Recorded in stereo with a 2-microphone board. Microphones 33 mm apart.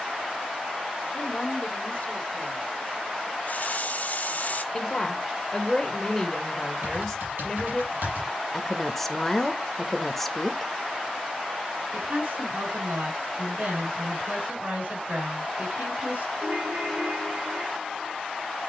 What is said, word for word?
And learning to use with care. In fact, a great many young gardeners never get caught. I could not smile, I could not speak. The constant open loft, and then, on a pleasant rise of ground, they came to a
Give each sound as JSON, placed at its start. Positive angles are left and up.
{"t": 1.1, "sound": "a woman speaking", "side_deg": 35, "distance_m": 1.7}
{"t": 3.4, "sound": "a running tap", "side_deg": 55, "distance_m": 1.8}
{"t": 4.7, "sound": "a woman speaking", "side_deg": 5, "distance_m": 1.6}
{"t": 6.8, "sound": "typing on a keyboard", "side_deg": -85, "distance_m": 9.0}
{"t": 8.5, "sound": "a woman speaking", "side_deg": 5, "distance_m": 1.0}
{"t": 11.9, "sound": "a woman speaking", "side_deg": -65, "distance_m": 5.5}
{"t": 16.4, "sound": "a ringtone", "side_deg": -85, "distance_m": 4.0}